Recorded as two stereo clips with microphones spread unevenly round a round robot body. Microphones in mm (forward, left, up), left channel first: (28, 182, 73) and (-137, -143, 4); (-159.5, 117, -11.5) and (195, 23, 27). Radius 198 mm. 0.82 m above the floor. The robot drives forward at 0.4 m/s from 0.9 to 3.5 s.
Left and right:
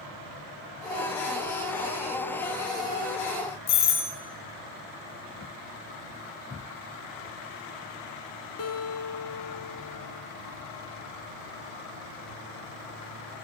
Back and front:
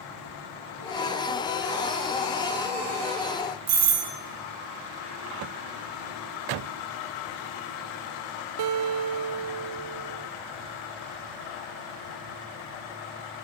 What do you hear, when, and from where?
3.7 s a doorbell: 25° left, 1.1 m
8.6 s a guitar: 10° left, 0.5 m